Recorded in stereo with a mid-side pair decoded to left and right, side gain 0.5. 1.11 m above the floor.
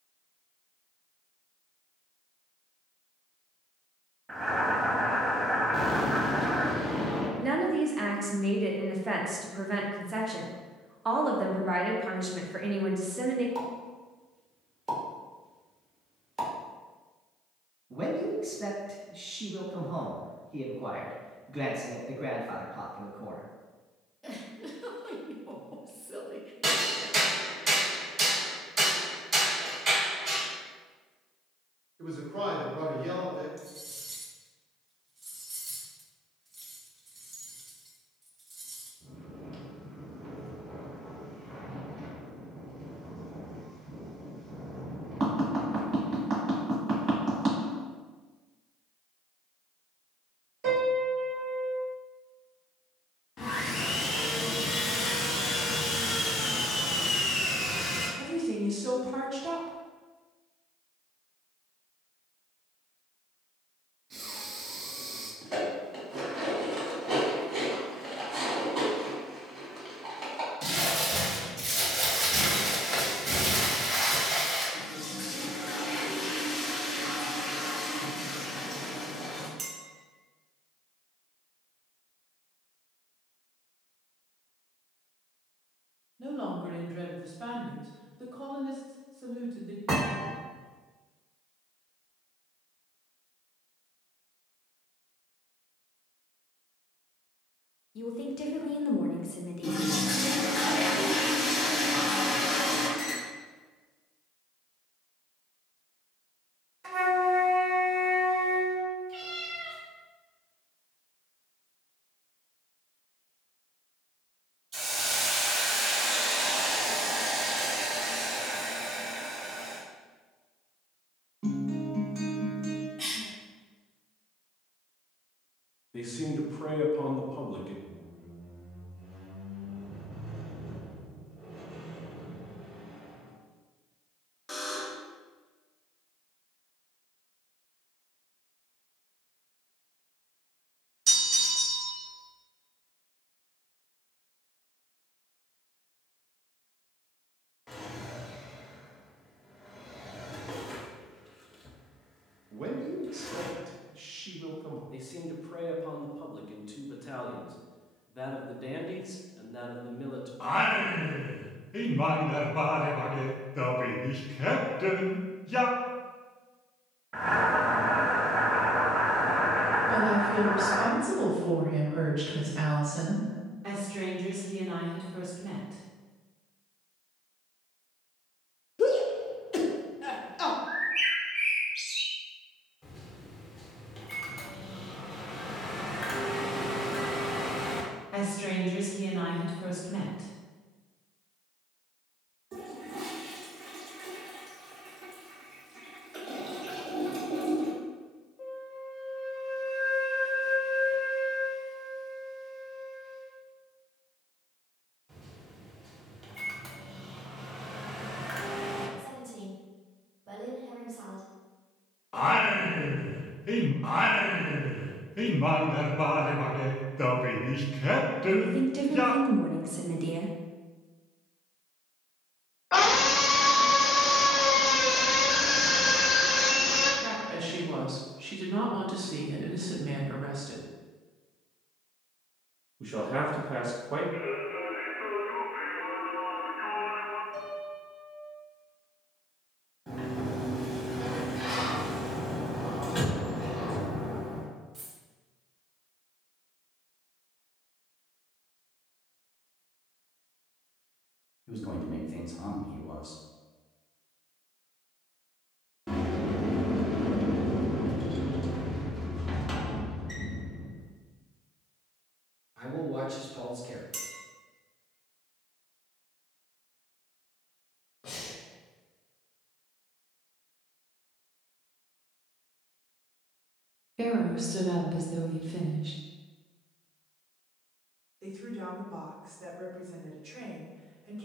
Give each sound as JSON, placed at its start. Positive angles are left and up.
{"t": 4.3, "sound": "boiling", "azimuth_deg": -30, "distance_m": 1.1}
{"t": 5.7, "sound": "an explosion", "azimuth_deg": 20, "distance_m": 0.6}
{"t": 7.4, "sound": "a woman speaking", "azimuth_deg": -30, "distance_m": 0.7}
{"t": 13.6, "sound": "a pop", "azimuth_deg": -40, "distance_m": 1.0}
{"t": 17.9, "sound": "a man speaking", "azimuth_deg": -50, "distance_m": 1.6}
{"t": 24.2, "sound": "a giggle", "azimuth_deg": -5, "distance_m": 0.6}
{"t": 26.6, "sound": "hammering", "azimuth_deg": -40, "distance_m": 1.4}
{"t": 32.0, "sound": "a man speaking", "azimuth_deg": -60, "distance_m": 1.2}
{"t": 33.6, "sound": "cutlery clinking", "azimuth_deg": -30, "distance_m": 0.6}
{"t": 39.0, "sound": "snoring", "azimuth_deg": -55, "distance_m": 1.4}
{"t": 45.2, "sound": "tapping", "azimuth_deg": -50, "distance_m": 1.5}
{"t": 50.6, "sound": "a piano", "azimuth_deg": -65, "distance_m": 1.1}
{"t": 53.4, "sound": "sawing", "azimuth_deg": 55, "distance_m": 0.8}
{"t": 58.2, "sound": "a woman speaking", "azimuth_deg": -40, "distance_m": 0.9}
{"t": 64.1, "sound": "breathing", "azimuth_deg": -50, "distance_m": 0.6}
{"t": 65.4, "sound": "dishes clattering", "azimuth_deg": -40, "distance_m": 1.3}
{"t": 70.6, "sound": "crumpling", "azimuth_deg": -40, "distance_m": 1.2}
{"t": 74.7, "sound": "a toilet flushing", "azimuth_deg": 35, "distance_m": 0.8}
{"t": 79.6, "sound": "a clink", "azimuth_deg": -50, "distance_m": 0.6}
{"t": 86.2, "sound": "a woman speaking", "azimuth_deg": -40, "distance_m": 1.1}
{"t": 89.9, "sound": "a thud", "azimuth_deg": -50, "distance_m": 1.3}
{"t": 98.0, "sound": "a woman speaking", "azimuth_deg": 65, "distance_m": 0.5}
{"t": 99.6, "sound": "a toilet flushing", "azimuth_deg": 55, "distance_m": 0.8}
{"t": 103.0, "sound": "a clink", "azimuth_deg": 45, "distance_m": 0.7}
{"t": 106.8, "sound": "a flute", "azimuth_deg": -55, "distance_m": 1.2}
{"t": 109.1, "sound": "a cat meowing", "azimuth_deg": -50, "distance_m": 1.5}
{"t": 114.7, "sound": "a hiss", "azimuth_deg": -45, "distance_m": 0.9}
{"t": 121.4, "sound": "a guitar", "azimuth_deg": -50, "distance_m": 1.5}
{"t": 123.0, "sound": "a cough", "azimuth_deg": -20, "distance_m": 0.8}
{"t": 125.9, "sound": "a man speaking", "azimuth_deg": 20, "distance_m": 0.6}
{"t": 127.8, "sound": "a squeak", "azimuth_deg": -55, "distance_m": 1.3}
{"t": 134.5, "sound": "a buzzer", "azimuth_deg": 15, "distance_m": 0.6}
{"t": 141.1, "sound": "a bell", "azimuth_deg": -40, "distance_m": 0.9}
{"t": 147.7, "sound": "a drawer", "azimuth_deg": 15, "distance_m": 0.7}
{"t": 152.5, "sound": "a man speaking", "azimuth_deg": -65, "distance_m": 0.6}
{"t": 154.9, "sound": "a man speaking", "azimuth_deg": 20, "distance_m": 0.7}
{"t": 160.4, "sound": "singing", "azimuth_deg": 25, "distance_m": 0.6}
{"t": 167.1, "sound": "boiling", "azimuth_deg": -45, "distance_m": 1.5}
{"t": 169.9, "sound": "a woman speaking", "azimuth_deg": -50, "distance_m": 1.3}
{"t": 173.6, "sound": "a woman speaking", "azimuth_deg": -55, "distance_m": 1.1}
{"t": 178.8, "sound": "a shout", "azimuth_deg": 40, "distance_m": 0.6}
{"t": 180.7, "sound": "a bird", "azimuth_deg": -10, "distance_m": 1.0}
{"t": 182.8, "sound": "a microwave", "azimuth_deg": 20, "distance_m": 0.8}
{"t": 188.1, "sound": "a woman speaking", "azimuth_deg": 45, "distance_m": 0.7}
{"t": 192.5, "sound": "a toilet flushing", "azimuth_deg": -60, "distance_m": 1.1}
{"t": 198.4, "sound": "a flute", "azimuth_deg": 45, "distance_m": 0.6}
{"t": 205.1, "sound": "a microwave", "azimuth_deg": -25, "distance_m": 0.7}
{"t": 209.0, "sound": "a woman speaking", "azimuth_deg": -60, "distance_m": 1.3}
{"t": 212.1, "sound": "singing", "azimuth_deg": 40, "distance_m": 0.6}
{"t": 213.8, "sound": "singing", "azimuth_deg": 10, "distance_m": 0.5}
{"t": 218.3, "sound": "a woman speaking", "azimuth_deg": -40, "distance_m": 0.5}
{"t": 222.7, "sound": "a scream", "azimuth_deg": 45, "distance_m": 0.7}
{"t": 227.0, "sound": "a woman speaking", "azimuth_deg": -45, "distance_m": 0.8}
{"t": 232.8, "sound": "a man speaking", "azimuth_deg": -55, "distance_m": 0.6}
{"t": 234.1, "sound": "singing", "azimuth_deg": 50, "distance_m": 0.7}
{"t": 237.3, "sound": "a piano", "azimuth_deg": -65, "distance_m": 1.2}
{"t": 239.9, "sound": "a sliding door", "azimuth_deg": -5, "distance_m": 1.0}
{"t": 244.7, "sound": "a dropped coin", "azimuth_deg": -50, "distance_m": 1.2}
{"t": 251.5, "sound": "a man speaking", "azimuth_deg": 45, "distance_m": 0.9}
{"t": 255.9, "sound": "a sliding door", "azimuth_deg": -5, "distance_m": 0.7}
{"t": 262.6, "sound": "a man speaking", "azimuth_deg": -60, "distance_m": 1.1}
{"t": 263.9, "sound": "a clink", "azimuth_deg": -50, "distance_m": 0.7}
{"t": 268.0, "sound": "breathing", "azimuth_deg": 60, "distance_m": 0.6}
{"t": 274.0, "sound": "a woman speaking", "azimuth_deg": -25, "distance_m": 0.8}
{"t": 278.2, "sound": "a woman speaking", "azimuth_deg": -55, "distance_m": 1.2}